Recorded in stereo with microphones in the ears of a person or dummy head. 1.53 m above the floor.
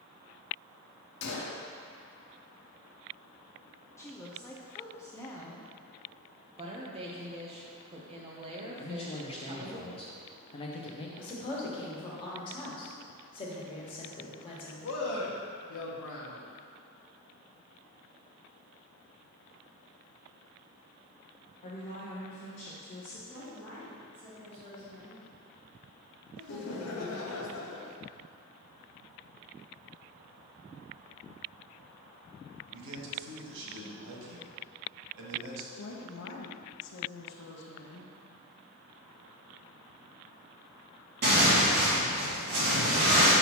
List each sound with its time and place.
1.2 s a gunshot: 70° left (ahead or behind), 0.9 m
4.0 s a woman speaking: 15° left (ahead or behind), 0.6 m
6.6 s a woman speaking: 30° right (ahead or behind), 0.5 m
8.8 s a man speaking: 30° left (ahead or behind), 0.7 m
11.2 s a woman speaking: 30° left (ahead or behind), 1.3 m
14.8 s a man speaking: 70° left (ahead or behind), 1.0 m
21.6 s a woman speaking: 40° left (ahead or behind), 1.0 m
23.3 s a woman speaking: 10° left (ahead or behind), 2 m
26.4 s laughter: 85° left, 0.9 m
32.7 s a man speaking: 70° right (ahead or behind), 1.4 m
35.7 s a woman speaking: 85° left, 0.8 m
41.2 s tearing paper: 50° right (ahead or behind), 1.9 m